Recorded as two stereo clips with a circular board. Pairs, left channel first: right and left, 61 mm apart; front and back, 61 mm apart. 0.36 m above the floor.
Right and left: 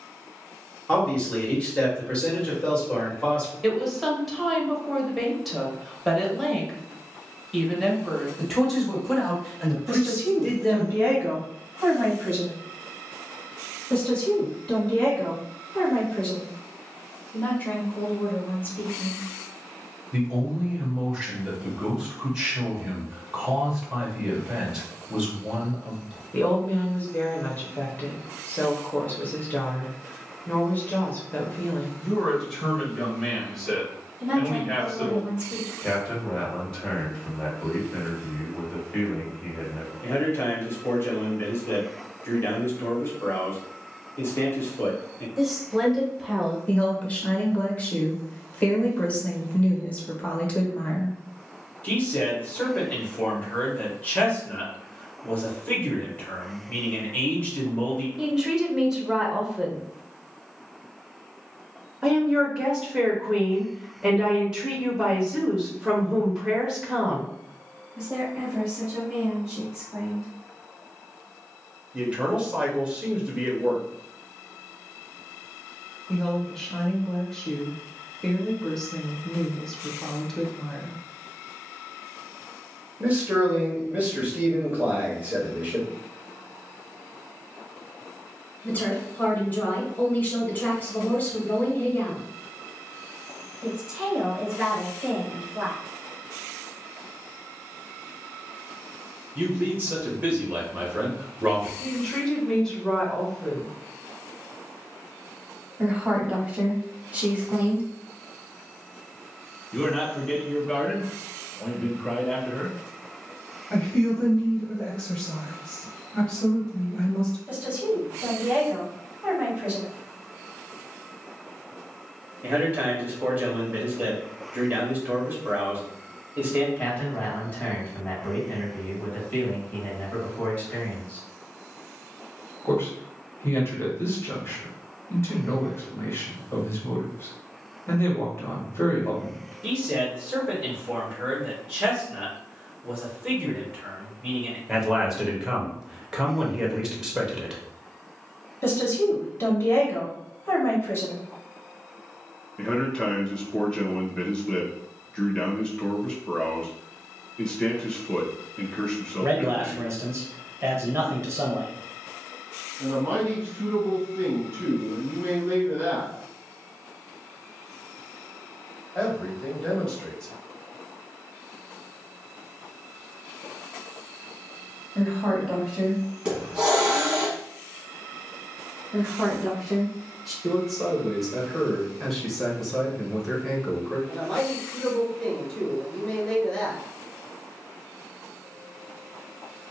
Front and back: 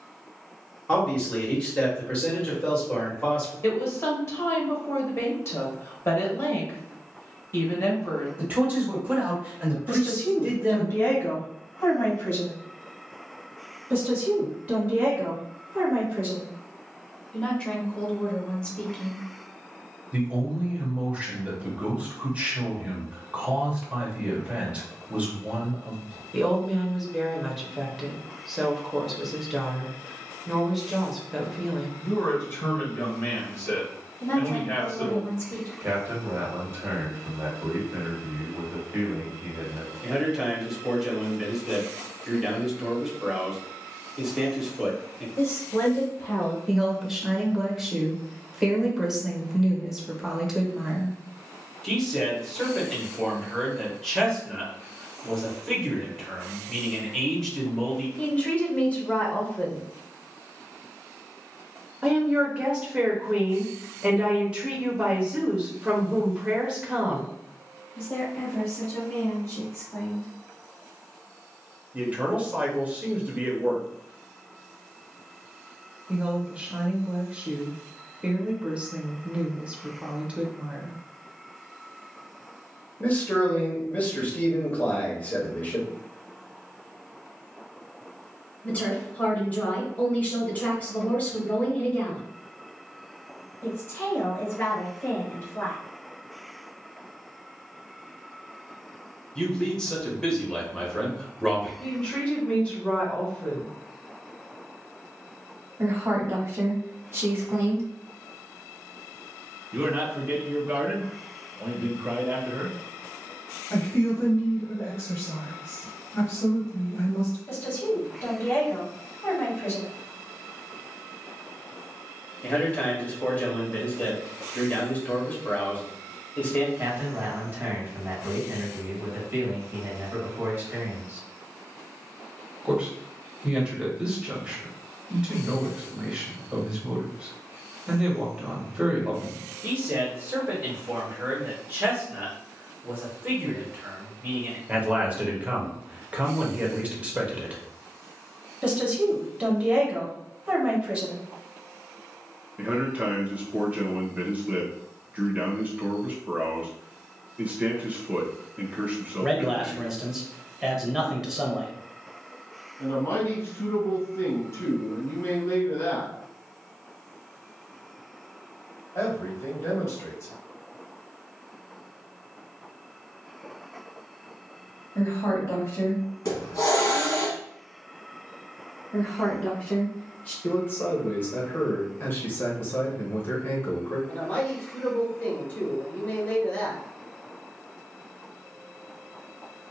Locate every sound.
0.9 s a man speaking: 50° right, 1.6 m
3.6 s a woman speaking: 5° right, 1.2 m
8.4 s a man speaking: 175° right, 1.6 m
9.9 s a woman speaking: 40° left, 1.9 m
13.9 s a woman speaking: 150° right, 1.5 m
17.3 s a woman speaking: 65° right, 1.0 m
20.1 s a man speaking: 150° left, 1.2 m
26.3 s a woman speaking: 95° right, 1.1 m
32.0 s a man speaking: 15° right, 1.1 m
34.2 s a woman speaking: 25° left, 2 m
35.8 s a man speaking: 160° right, 1.6 m
40.0 s a man speaking: 100° right, 1.2 m
45.4 s a woman speaking: 5° left, 1.0 m
46.7 s a woman speaking: 105° right, 0.9 m
51.8 s a man speaking: 75° right, 1.3 m
58.2 s a woman speaking: 20° left, 0.9 m
62.0 s a woman speaking: 145° left, 0.9 m
68.0 s a woman speaking: 15° left, 1.6 m
71.9 s a man speaking: 140° left, 1.0 m
76.1 s a woman speaking: 155° right, 0.9 m
83.0 s a man speaking: 45° left, 1.1 m
88.6 s a woman speaking: 50° right, 1.8 m
93.6 s a woman speaking: 15° left, 1.6 m
99.3 s a man speaking: 65° left, 1.3 m
101.8 s a woman speaking: 30° right, 1.3 m
105.8 s a woman speaking: 150° left, 1.5 m
109.7 s a man speaking: 150° right, 1.0 m
113.7 s a woman speaking: 25° right, 2 m
117.5 s a woman speaking: 30° left, 1.8 m
122.4 s a man speaking: 50° left, 1.2 m
126.8 s a man speaking: 145° right, 1.9 m
132.7 s a man speaking: 110° right, 1.5 m
139.6 s a man speaking: 155° left, 1.5 m
144.7 s a man speaking: 160° left, 0.9 m
148.6 s a woman speaking: 115° right, 1.2 m
152.6 s a man speaking: 150° right, 1.0 m
159.2 s a man speaking: 100° left, 1.1 m
162.8 s a man speaking: 45° left, 2 m
168.9 s a man speaking: 20° right, 1.9 m
174.9 s a woman speaking: 10° left, 2 m
176.2 s a hiss: 15° left, 1.6 m
178.9 s a woman speaking: 5° right, 1.3 m
180.4 s a man speaking: 10° right, 1.1 m
184.1 s a man speaking: 30° right, 1.2 m